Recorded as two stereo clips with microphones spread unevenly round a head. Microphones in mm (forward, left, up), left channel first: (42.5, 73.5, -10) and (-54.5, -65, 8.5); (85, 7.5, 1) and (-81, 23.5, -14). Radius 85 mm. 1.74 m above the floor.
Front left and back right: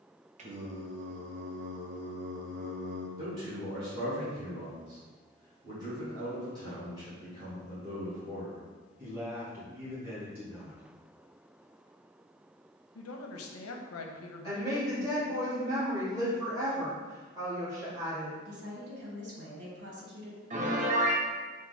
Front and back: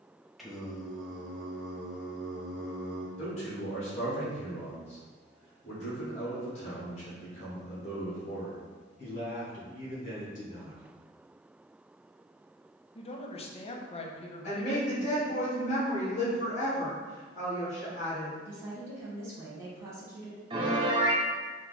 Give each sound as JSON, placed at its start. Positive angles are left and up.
{"t": 0.4, "sound": "singing", "azimuth_deg": -90, "distance_m": 0.7}
{"t": 3.2, "sound": "a man speaking", "azimuth_deg": -60, "distance_m": 1.4}
{"t": 9.0, "sound": "a man speaking", "azimuth_deg": -45, "distance_m": 1.9}
{"t": 12.9, "sound": "a man speaking", "azimuth_deg": 50, "distance_m": 0.6}
{"t": 14.4, "sound": "a woman speaking", "azimuth_deg": -55, "distance_m": 1.9}
{"t": 18.4, "sound": "a woman speaking", "azimuth_deg": -105, "distance_m": 1.4}
{"t": 20.5, "sound": "a piano", "azimuth_deg": -130, "distance_m": 0.7}